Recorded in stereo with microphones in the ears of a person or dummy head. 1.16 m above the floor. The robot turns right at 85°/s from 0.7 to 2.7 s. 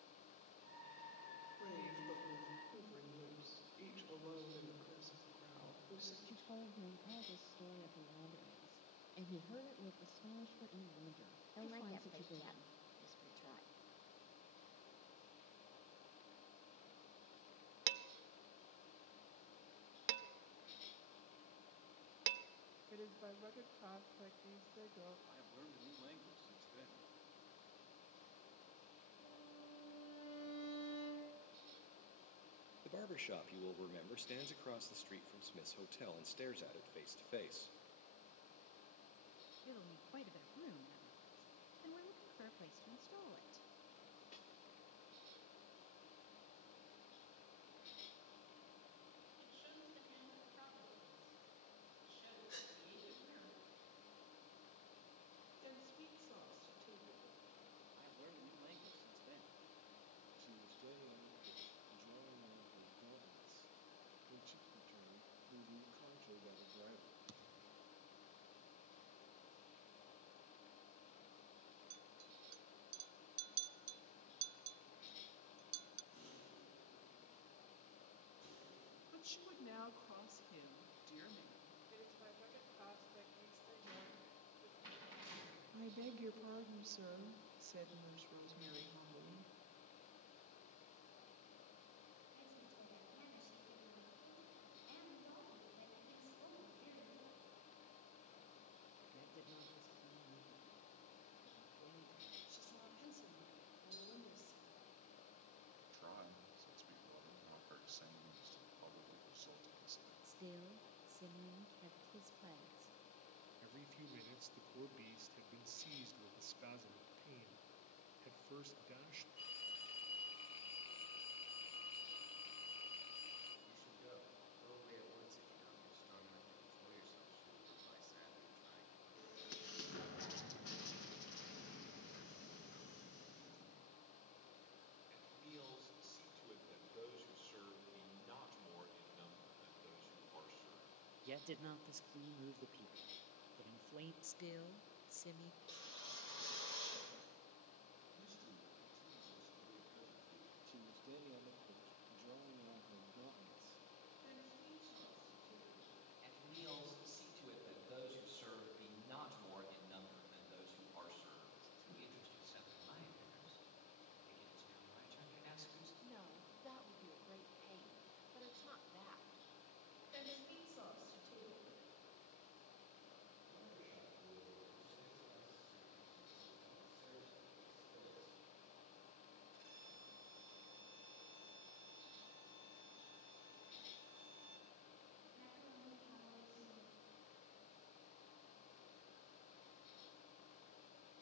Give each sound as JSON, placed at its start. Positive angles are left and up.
{"t": 1.6, "sound": "a woman speaking", "azimuth_deg": 75, "distance_m": 3.5}
{"t": 6.2, "sound": "a woman speaking", "side_deg": 20, "distance_m": 0.7}
{"t": 11.6, "sound": "a woman speaking", "side_deg": 15, "distance_m": 0.9}
{"t": 17.9, "sound": "dishes clattering", "side_deg": -60, "distance_m": 0.6}
{"t": 22.9, "sound": "a woman speaking", "side_deg": -10, "distance_m": 0.8}
{"t": 25.3, "sound": "a man speaking", "side_deg": -5, "distance_m": 1.8}
{"t": 29.2, "sound": "a violin", "side_deg": 30, "distance_m": 2.5}
{"t": 32.9, "sound": "a man speaking", "side_deg": 40, "distance_m": 0.9}
{"t": 39.6, "sound": "a woman speaking", "side_deg": 75, "distance_m": 0.5}
{"t": 44.3, "sound": "a snare drum", "side_deg": 40, "distance_m": 1.3}
{"t": 49.4, "sound": "a woman speaking", "side_deg": -40, "distance_m": 7.5}
{"t": 52.5, "sound": "a gasp", "side_deg": 65, "distance_m": 5.0}
{"t": 55.6, "sound": "a woman speaking", "side_deg": 30, "distance_m": 4.0}
{"t": 57.9, "sound": "a man speaking", "side_deg": -45, "distance_m": 1.3}
{"t": 60.4, "sound": "a man speaking", "side_deg": -60, "distance_m": 1.1}
{"t": 67.3, "sound": "a thud", "side_deg": -60, "distance_m": 0.8}
{"t": 71.9, "sound": "a clink", "side_deg": -50, "distance_m": 0.5}
{"t": 76.1, "sound": "a rattle", "side_deg": 55, "distance_m": 7.5}
{"t": 79.1, "sound": "a woman speaking", "side_deg": 70, "distance_m": 1.7}
{"t": 81.9, "sound": "a woman speaking", "side_deg": -15, "distance_m": 4.0}
{"t": 83.8, "sound": "a cupboard door", "side_deg": -25, "distance_m": 10.0}
{"t": 85.7, "sound": "a woman speaking", "side_deg": -55, "distance_m": 1.2}
{"t": 92.3, "sound": "a woman speaking", "side_deg": 55, "distance_m": 4.5}
{"t": 99.1, "sound": "a man speaking", "side_deg": 45, "distance_m": 1.9}
{"t": 102.5, "sound": "a woman speaking", "side_deg": 45, "distance_m": 3.5}
{"t": 103.9, "sound": "tapping", "side_deg": -30, "distance_m": 7.5}
{"t": 105.8, "sound": "a man speaking", "side_deg": -60, "distance_m": 1.9}
{"t": 110.2, "sound": "a woman speaking", "side_deg": -20, "distance_m": 0.7}
{"t": 113.6, "sound": "a man speaking", "side_deg": -50, "distance_m": 0.9}
{"t": 119.4, "sound": "a phone ringing", "side_deg": 30, "distance_m": 0.6}
{"t": 123.7, "sound": "a man speaking", "side_deg": -60, "distance_m": 4.0}
{"t": 129.2, "sound": "an explosion", "side_deg": 50, "distance_m": 2.5}
{"t": 135.1, "sound": "a man speaking", "side_deg": 0, "distance_m": 4.0}
{"t": 141.2, "sound": "a man speaking", "side_deg": -45, "distance_m": 0.5}
{"t": 144.2, "sound": "a woman speaking", "side_deg": 60, "distance_m": 0.6}
{"t": 145.6, "sound": "a whoosh", "side_deg": 25, "distance_m": 3.0}
{"t": 148.2, "sound": "a man speaking", "side_deg": 60, "distance_m": 9.5}
{"t": 150.7, "sound": "a man speaking", "side_deg": -45, "distance_m": 1.1}
{"t": 154.2, "sound": "a woman speaking", "side_deg": 45, "distance_m": 9.0}
{"t": 156.2, "sound": "a man speaking", "side_deg": -10, "distance_m": 6.5}
{"t": 161.6, "sound": "a man speaking", "side_deg": 50, "distance_m": 6.5}
{"t": 166.0, "sound": "a woman speaking", "side_deg": 5, "distance_m": 2.0}
{"t": 170.1, "sound": "a woman speaking", "side_deg": 10, "distance_m": 6.5}
{"t": 173.5, "sound": "a man speaking", "side_deg": -40, "distance_m": 8.5}
{"t": 179.5, "sound": "a violin", "side_deg": 60, "distance_m": 4.5}
{"t": 185.3, "sound": "a woman speaking", "side_deg": -35, "distance_m": 6.5}